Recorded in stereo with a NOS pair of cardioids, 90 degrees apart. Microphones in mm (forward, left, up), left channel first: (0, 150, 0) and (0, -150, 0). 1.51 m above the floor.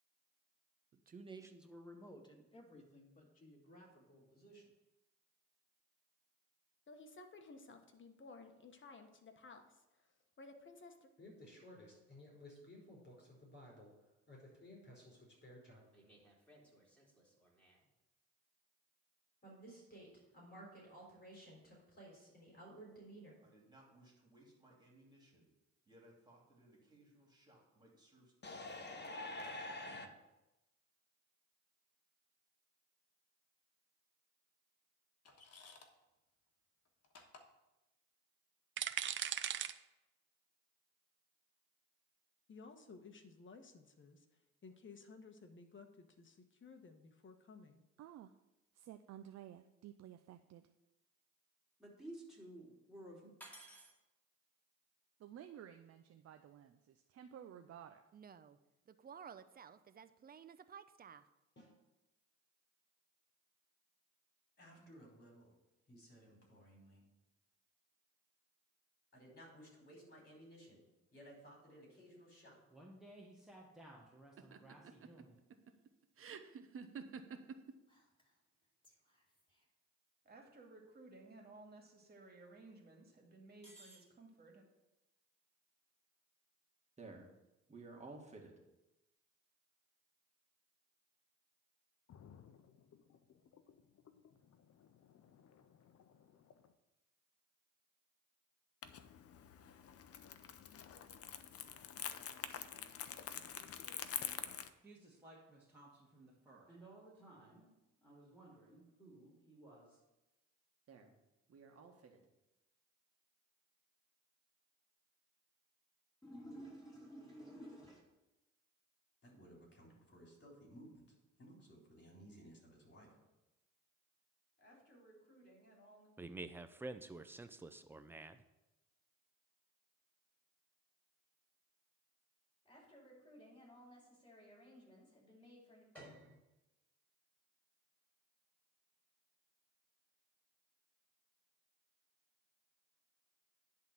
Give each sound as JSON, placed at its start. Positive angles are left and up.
{"t": 0.9, "sound": "a man speaking", "azimuth_deg": -40, "distance_m": 0.9}
{"t": 6.9, "sound": "a woman speaking", "azimuth_deg": 45, "distance_m": 1.3}
{"t": 11.2, "sound": "a man speaking", "azimuth_deg": 40, "distance_m": 5.0}
{"t": 15.9, "sound": "a man speaking", "azimuth_deg": 5, "distance_m": 4.0}
{"t": 19.4, "sound": "a woman speaking", "azimuth_deg": 35, "distance_m": 4.0}
{"t": 23.4, "sound": "a man speaking", "azimuth_deg": -15, "distance_m": 3.0}
{"t": 28.4, "sound": "a shout", "azimuth_deg": 35, "distance_m": 1.5}
{"t": 35.2, "sound": "a squeak", "azimuth_deg": 65, "distance_m": 1.3}
{"t": 38.8, "sound": "a rattle", "azimuth_deg": -40, "distance_m": 0.5}
{"t": 42.5, "sound": "a woman speaking", "azimuth_deg": 45, "distance_m": 1.2}
{"t": 48.0, "sound": "a woman speaking", "azimuth_deg": -65, "distance_m": 0.5}
{"t": 51.8, "sound": "a woman speaking", "azimuth_deg": 0, "distance_m": 3.5}
{"t": 53.4, "sound": "cutlery clinking", "azimuth_deg": 5, "distance_m": 2.0}
{"t": 55.2, "sound": "a woman speaking", "azimuth_deg": -55, "distance_m": 0.7}
{"t": 58.1, "sound": "a woman speaking", "azimuth_deg": -35, "distance_m": 0.6}
{"t": 61.6, "sound": "a snare drum", "azimuth_deg": 40, "distance_m": 5.0}
{"t": 64.6, "sound": "a man speaking", "azimuth_deg": 35, "distance_m": 4.5}
{"t": 69.1, "sound": "a man speaking", "azimuth_deg": 35, "distance_m": 5.0}
{"t": 72.7, "sound": "a man speaking", "azimuth_deg": 0, "distance_m": 1.5}
{"t": 74.4, "sound": "laughter", "azimuth_deg": -50, "distance_m": 1.1}
{"t": 77.9, "sound": "whispering", "azimuth_deg": 20, "distance_m": 4.5}
{"t": 80.2, "sound": "a woman speaking", "azimuth_deg": -35, "distance_m": 2.5}
{"t": 83.6, "sound": "cutlery clinking", "azimuth_deg": 25, "distance_m": 2.0}
{"t": 87.0, "sound": "a man speaking", "azimuth_deg": -25, "distance_m": 2.0}
{"t": 92.1, "sound": "a splash", "azimuth_deg": 60, "distance_m": 0.7}
{"t": 98.8, "sound": "crumpling", "azimuth_deg": 55, "distance_m": 0.7}
{"t": 104.8, "sound": "a woman speaking", "azimuth_deg": -5, "distance_m": 2.5}
{"t": 106.7, "sound": "a man speaking", "azimuth_deg": 5, "distance_m": 4.0}
{"t": 110.9, "sound": "a man speaking", "azimuth_deg": -55, "distance_m": 1.8}
{"t": 116.2, "sound": "a splash", "azimuth_deg": 15, "distance_m": 4.5}
{"t": 119.2, "sound": "a man speaking", "azimuth_deg": 40, "distance_m": 4.0}
{"t": 124.6, "sound": "a woman speaking", "azimuth_deg": 35, "distance_m": 4.0}
{"t": 126.2, "sound": "a man speaking", "azimuth_deg": -10, "distance_m": 0.6}
{"t": 132.7, "sound": "a woman speaking", "azimuth_deg": 15, "distance_m": 6.0}
{"t": 135.9, "sound": "a piano", "azimuth_deg": 5, "distance_m": 5.5}